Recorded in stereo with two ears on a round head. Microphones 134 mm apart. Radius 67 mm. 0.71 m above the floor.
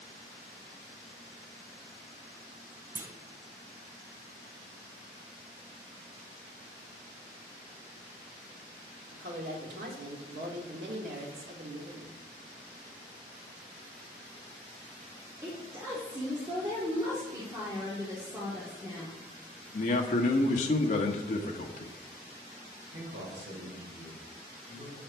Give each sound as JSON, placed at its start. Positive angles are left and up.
{"t": 3.0, "sound": "a clunk", "side_deg": -15, "distance_m": 0.5}
{"t": 9.1, "sound": "a woman speaking", "side_deg": -65, "distance_m": 1.8}
{"t": 15.4, "sound": "a woman speaking", "side_deg": -20, "distance_m": 1.7}
{"t": 19.7, "sound": "a man speaking", "side_deg": 50, "distance_m": 1.1}
{"t": 22.9, "sound": "a man speaking", "side_deg": -80, "distance_m": 4.0}